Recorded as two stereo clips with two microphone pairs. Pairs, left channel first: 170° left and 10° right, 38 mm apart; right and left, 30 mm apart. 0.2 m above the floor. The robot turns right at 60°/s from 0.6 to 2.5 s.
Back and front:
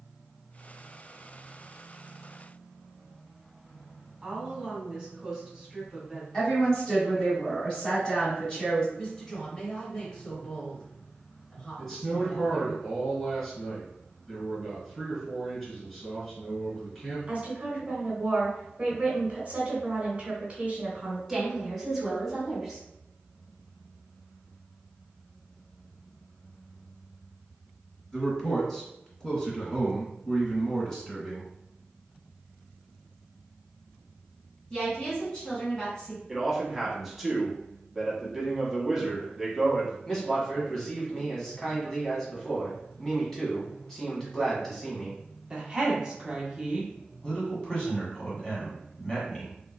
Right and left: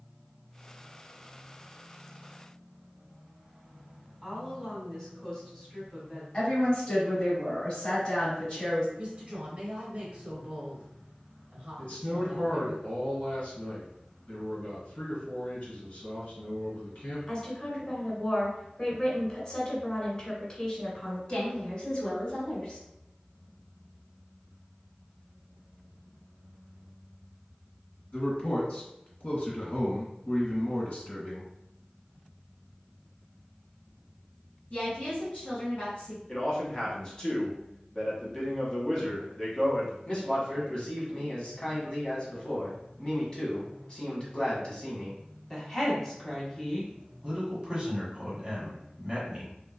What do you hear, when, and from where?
4.2 s a woman speaking: 50° right, 1.6 m
6.3 s a woman speaking: 140° right, 1.7 m
9.0 s a woman speaking: 110° left, 1.4 m
11.8 s a man speaking: 110° right, 1.5 m
17.3 s a woman speaking: 30° right, 1.3 m
21.3 s a woman speaking: 85° right, 1.2 m
28.1 s a man speaking: 115° right, 1.9 m
34.7 s a woman speaking: 115° right, 1.5 m
36.3 s a man speaking: 80° right, 1.0 m
40.1 s a man speaking: 110° right, 1.3 m
45.5 s a woman speaking: 40° right, 1.0 m
47.2 s a man speaking: 125° left, 1.6 m